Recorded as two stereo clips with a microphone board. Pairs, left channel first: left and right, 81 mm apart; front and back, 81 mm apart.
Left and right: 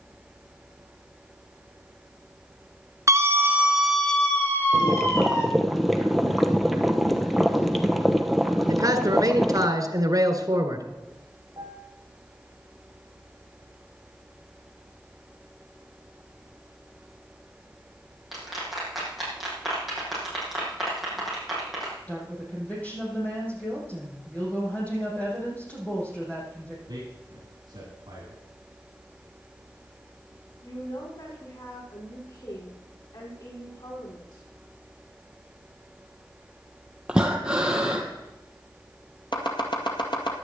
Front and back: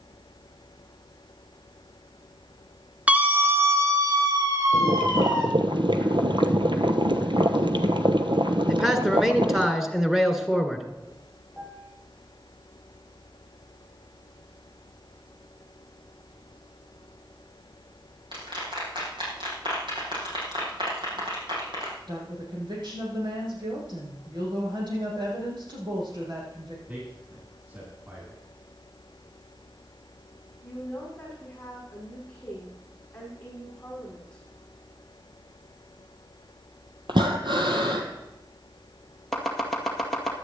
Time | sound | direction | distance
3.1 | a scream | 115° right | 1.4 m
4.7 | boiling | straight behind | 1.0 m
8.7 | a man speaking | 95° right | 1.6 m
11.6 | a piano | 110° right | 6 m
18.3 | a clap | straight behind | 6.5 m
22.1 | a woman speaking | 160° left | 6.5 m
26.9 | a man speaking | 120° right | 8 m
30.6 | a woman speaking | 80° left | 7 m
37.1 | breathing | 170° right | 1.6 m
39.3 | chopping | 90° left | 2.0 m